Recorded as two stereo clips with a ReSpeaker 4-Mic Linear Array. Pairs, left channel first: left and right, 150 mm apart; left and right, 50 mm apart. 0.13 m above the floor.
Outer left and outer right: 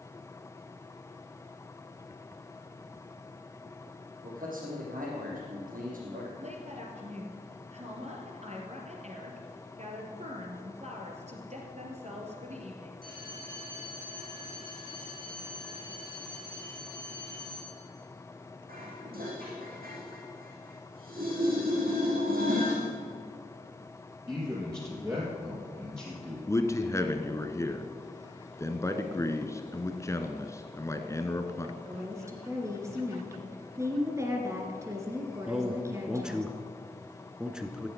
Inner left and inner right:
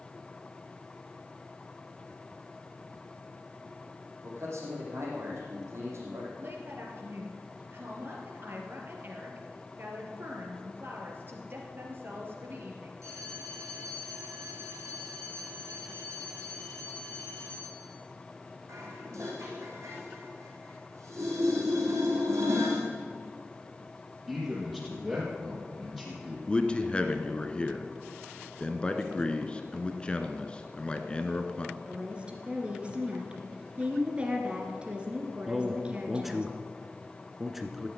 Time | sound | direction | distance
4.2 | a man speaking | 65° right (ahead or behind) | 5.5 m
6.4 | a woman speaking | 45° right (ahead or behind) | 3 m
13.0 | a bell | 75° right (ahead or behind) | 5 m
18.7 | dishes clattering | 75° right (ahead or behind) | 5 m
24.3 | a man speaking | 15° right (ahead or behind) | 3.5 m
26.5 | a man speaking | 20° left (ahead or behind) | 1.2 m
31.8 | a woman speaking | 20° right (ahead or behind) | 2 m
35.5 | a man speaking | 5° right (ahead or behind) | 1.3 m